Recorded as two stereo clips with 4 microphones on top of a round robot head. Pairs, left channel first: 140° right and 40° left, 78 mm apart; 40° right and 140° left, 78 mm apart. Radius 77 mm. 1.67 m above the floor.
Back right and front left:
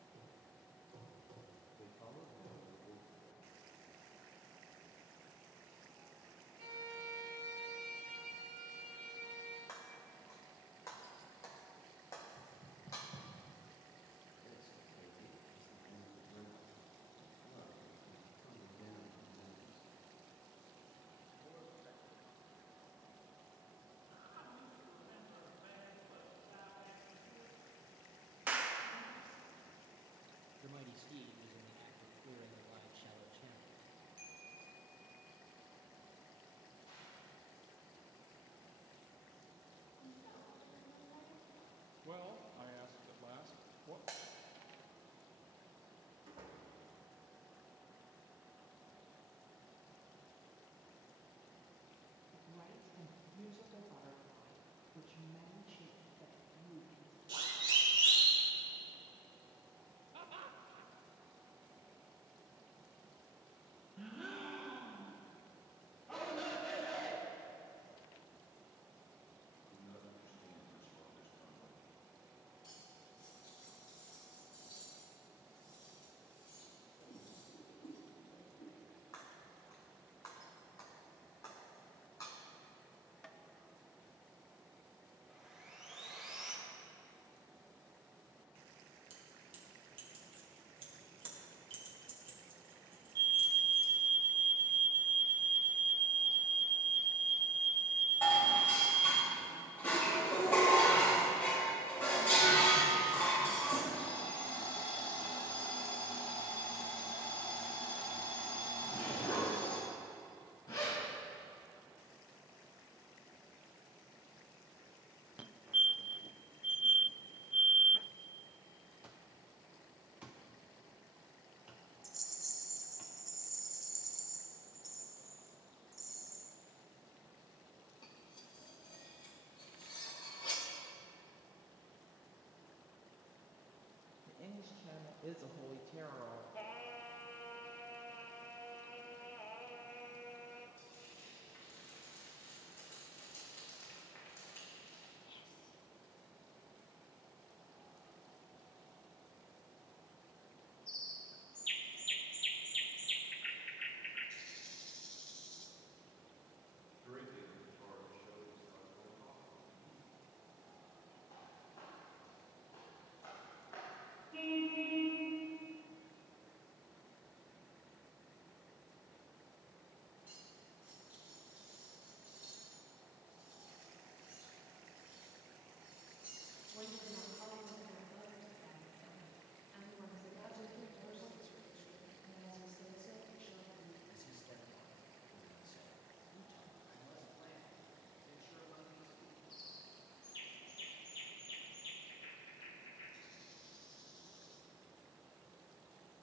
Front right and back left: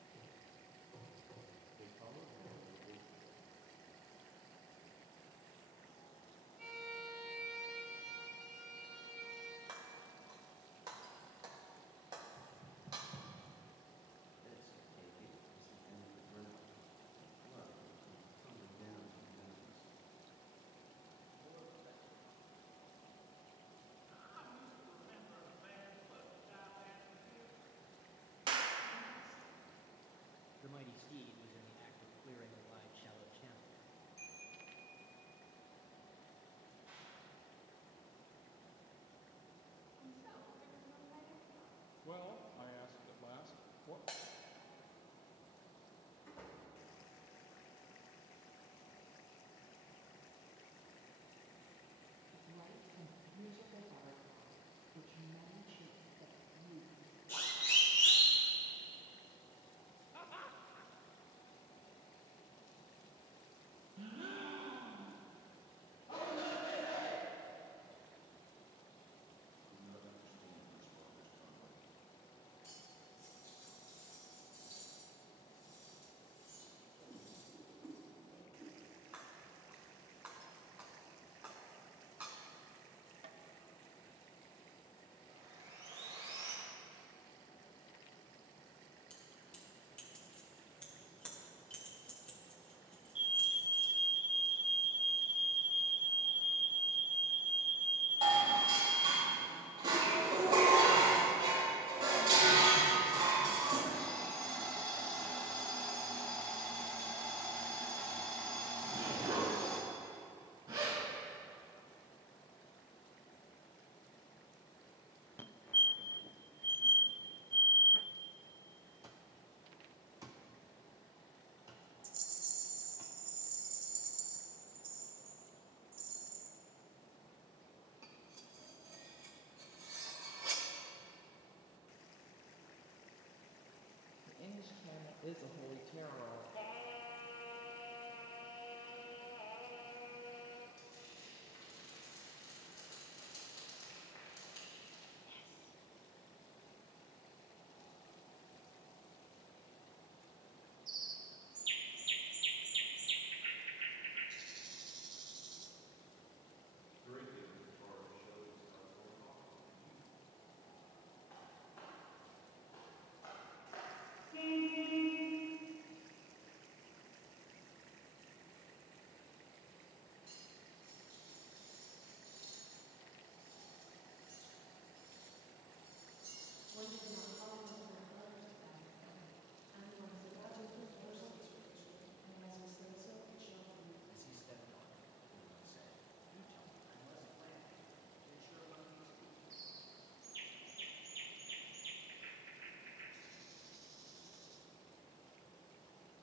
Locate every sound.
0.1 s a thud: 40° left, 5 m
1.7 s a man speaking: 165° left, 1.2 m
6.6 s a violin: 55° left, 1.9 m
9.7 s breaking glass: 170° left, 1.4 m
12.4 s knocking: 160° right, 2.5 m
14.4 s a man speaking: 105° right, 2 m
21.3 s a man speaking: 135° left, 1.8 m
24.1 s a woman speaking: 50° left, 5.5 m
28.5 s a clap: 110° left, 0.9 m
30.6 s a man speaking: 30° left, 0.8 m
34.2 s a chime: 5° left, 3.5 m
36.9 s a gunshot: 155° right, 4 m
40.0 s a woman speaking: 140° right, 2.5 m
42.0 s a man speaking: straight ahead, 0.8 m
44.1 s breaking glass: 15° right, 1.0 m
46.3 s a door slam: 20° left, 3 m
52.3 s a woman speaking: 120° left, 1.3 m
57.3 s a siren: 20° left, 5.5 m; by 58.4 s 10° left, 7 m
60.1 s laughter: 25° left, 0.8 m
64.0 s a gasp: 125° left, 1.1 m
66.1 s a shout: 55° right, 4.5 m
69.5 s a man speaking: 165° left, 3.5 m
72.6 s cutlery clinking: 95° right, 2.5 m
77.0 s a whoosh: 145° right, 3.5 m
79.1 s breaking glass: 165° right, 1.7 m
83.2 s tapping: 140° left, 0.6 m
85.3 s sawing: 125° left, 4 m
89.1 s keys jangling: 35° left, 2.5 m
93.2 s a fire alarm: 65° left, 1.9 m
98.2 s dishes clattering: 155° left, 6 m
103.9 s an alarm clock: 115° right, 2 m
108.8 s a zipper: 175° left, 4.5 m
115.4 s a fire alarm: 15° right, 0.5 m
119.0 s an alarm clock: 105° left, 0.7 m
122.0 s a rattle: 125° left, 0.9 m
128.0 s cutlery clinking: 170° right, 1.4 m
134.3 s a woman speaking: 25° right, 0.9 m
136.5 s singing: 70° right, 0.7 m
140.8 s frying: 80° right, 4 m
145.2 s whispering: 105° right, 0.8 m
150.9 s a bird: 150° left, 0.5 m
157.0 s a man speaking: 25° right, 6 m
161.3 s footsteps: 105° right, 5 m; by 163.9 s 80° right, 6 m
164.3 s a car horn: 50° right, 7 m
170.2 s cutlery clinking: 110° left, 3.5 m
176.7 s a woman speaking: 130° left, 3.5 m
180.3 s a woman speaking: 65° right, 3 m
184.1 s a man speaking: 105° right, 2.0 m
186.9 s a man speaking: 175° left, 5 m
189.5 s a bird: 170° right, 1.2 m